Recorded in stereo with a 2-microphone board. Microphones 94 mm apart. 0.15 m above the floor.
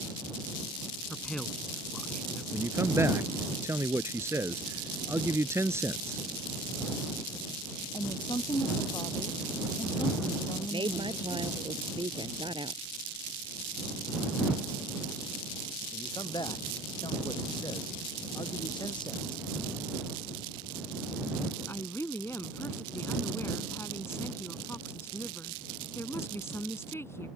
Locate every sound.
1.1 s a man speaking: 5° left (ahead or behind)
2.5 s a man speaking: 30° right (ahead or behind)
7.9 s a woman speaking: 55° left (ahead or behind)
10.7 s a woman speaking: 65° right (ahead or behind)
15.9 s a man speaking: 55° left (ahead or behind)
21.7 s a woman speaking: 30° left (ahead or behind)